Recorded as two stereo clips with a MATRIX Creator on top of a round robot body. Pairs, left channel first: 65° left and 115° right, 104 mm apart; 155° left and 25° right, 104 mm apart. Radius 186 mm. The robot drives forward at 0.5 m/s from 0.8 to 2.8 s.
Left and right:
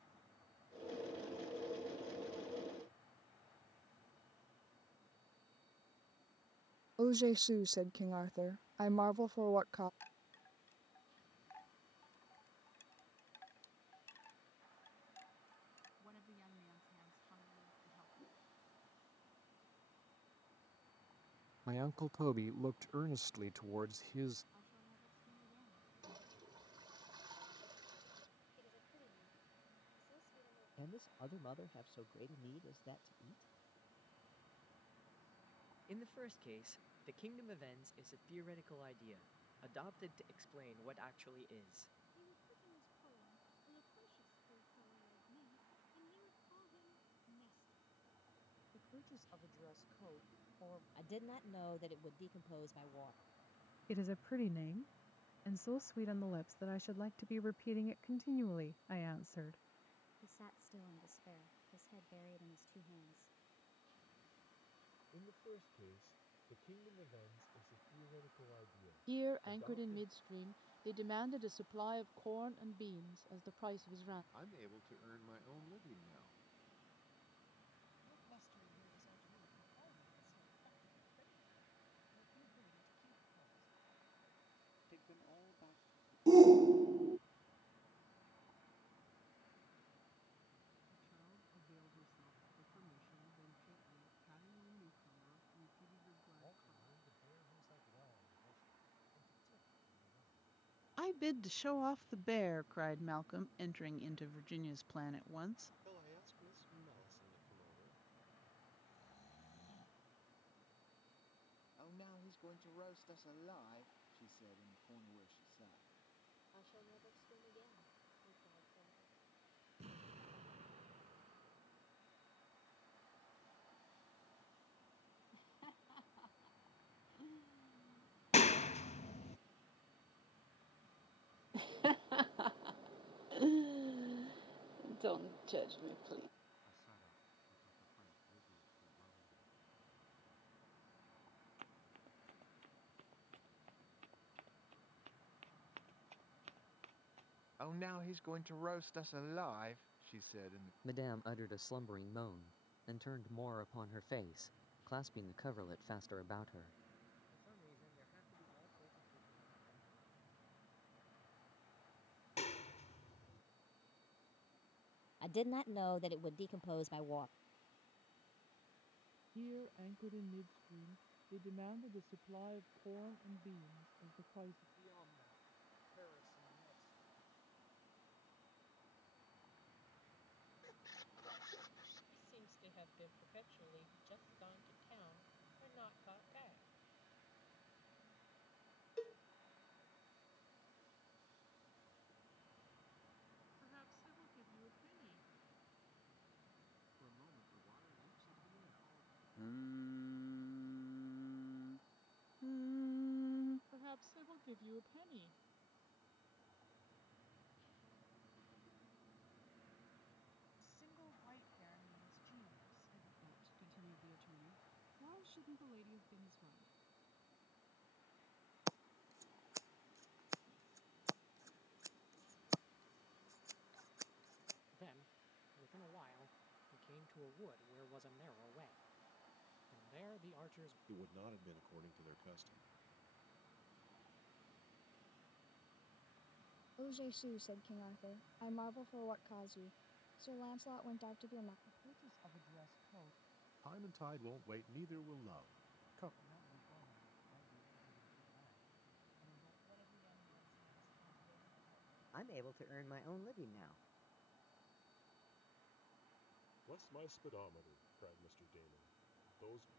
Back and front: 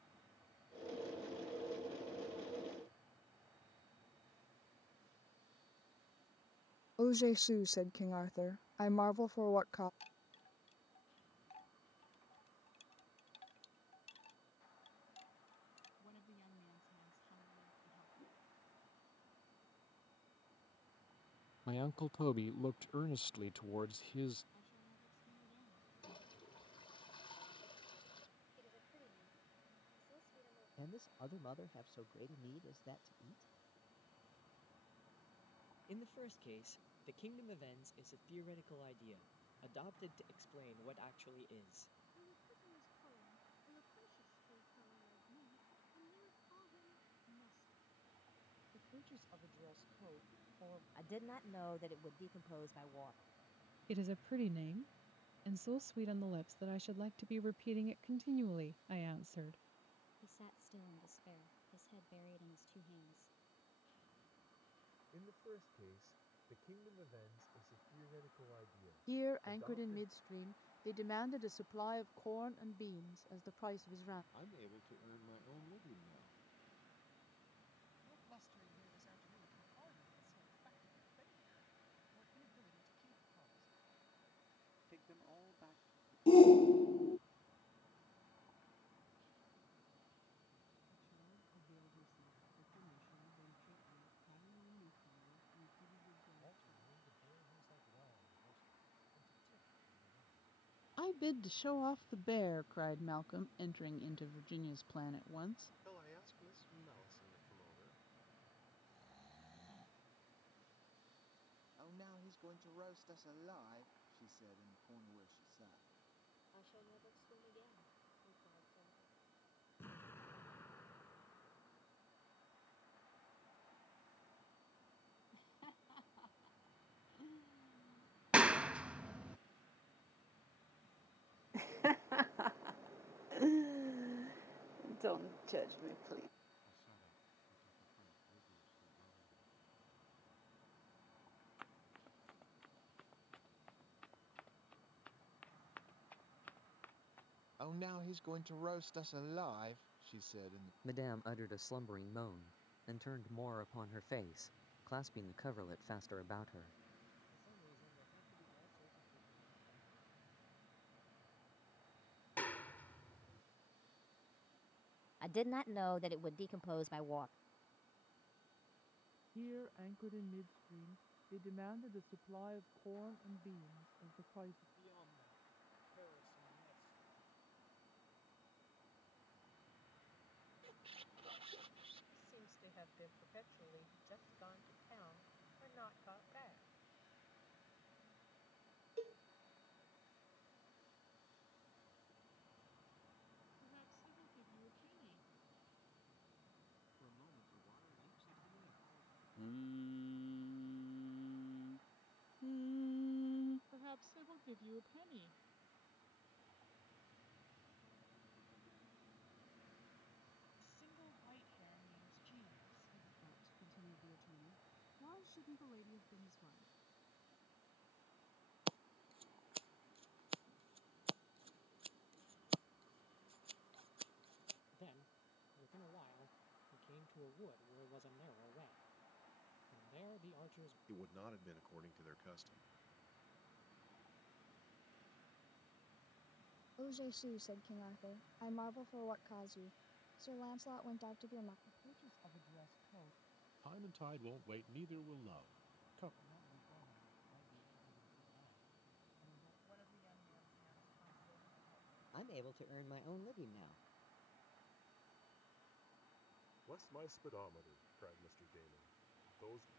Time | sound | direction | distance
7.0 | a woman speaking | 155° right | ?
10.0 | a chime | 135° left | ?
16.0 | a woman speaking | 170° left | ?
18.2 | a whoosh | 135° left | ?
21.7 | a man speaking | 170° right | ?
24.5 | a woman speaking | 175° left | ?
26.0 | a toilet flushing | 160° right | ?
28.6 | a woman speaking | 75° left | ?
30.8 | a man speaking | 110° left | ?
35.9 | a man speaking | 170° left | ?
42.1 | a woman speaking | 105° left | ?
48.7 | a woman speaking | 10° left | ?
51.0 | a woman speaking | 85° left | ?
53.9 | a woman speaking | straight ahead | ?
60.2 | a woman speaking | 135° left | ?
65.1 | a man speaking | 40° left | ?
69.1 | a woman speaking | 150° right | ?
74.3 | a man speaking | 165° left | ?
78.0 | a man speaking | 70° left | ?
84.9 | a man speaking | 55° left | ?
86.3 | a shout | 165° right | ?
90.9 | a woman speaking | 165° left | ?
96.4 | a man speaking | 125° left | ?
101.0 | a woman speaking | 155° left | ?
105.8 | a man speaking | 120° right | ?
108.9 | snoring | 75° left | ?
111.8 | a man speaking | 25° left | ?
116.5 | a woman speaking | 115° left | ?
119.8 | an explosion | 130° right | ?
125.3 | laughter | 115° left | ?
128.3 | a clap | 55° left | ?
131.5 | laughter | 80° right | ?
136.7 | a man speaking | 130° left | ?
141.6 | running footsteps | 105° right | ?
147.6 | a man speaking | 40° right | ?
150.8 | a man speaking | 110° left | ?
157.3 | a man speaking | 145° left | ?
162.4 | a clap | 80° left | ?
165.2 | a woman speaking | 80° left | ?
169.3 | a woman speaking | 95° right | ?
174.8 | a man speaking | 125° left | ?
180.6 | a squeak | 10° left | ?
182.1 | a woman speaking | 95° left | ?
189.0 | a cowbell | 15° right | ?
193.6 | a woman speaking | 165° left | ?
197.0 | a man speaking | 165° right | ?
199.4 | singing | 130° left | ?
203.7 | a woman speaking | 65° right | ?
210.6 | a woman speaking | 135° left | ?
213.2 | a woman speaking | 145° right | ?
218.7 | scissors | 50° right | ?
224.7 | a man speaking | 155° left | ?
230.9 | a man speaking | 110° right | ?
236.8 | a woman speaking | 110° left | ?
241.7 | a woman speaking | 170° right | ?
243.6 | a man speaking | 50° right | ?
246.2 | a man speaking | 120° left | ?
249.6 | a woman speaking | 125° right | ?
252.1 | a man speaking | 135° left | ?
256.7 | a man speaking | 90° left | ?